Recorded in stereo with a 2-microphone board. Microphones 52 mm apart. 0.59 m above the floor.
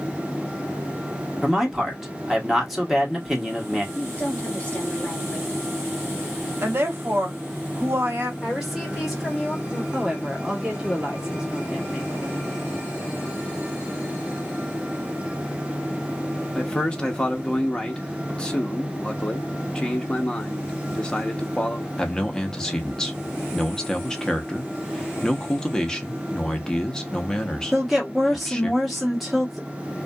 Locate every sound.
1.4 s a man speaking: 5° right (ahead or behind), 1.0 m
4.0 s a woman speaking: 30° left (ahead or behind), 1.4 m
6.6 s a woman speaking: 50° right (ahead or behind), 0.8 m
8.4 s a woman speaking: 5° right (ahead or behind), 1.7 m
9.9 s a woman speaking: 15° right (ahead or behind), 1.0 m
16.6 s a man speaking: 15° left (ahead or behind), 0.6 m
22.0 s a man speaking: 10° left (ahead or behind), 0.6 m
27.7 s a woman speaking: centre (ahead or behind), 0.9 m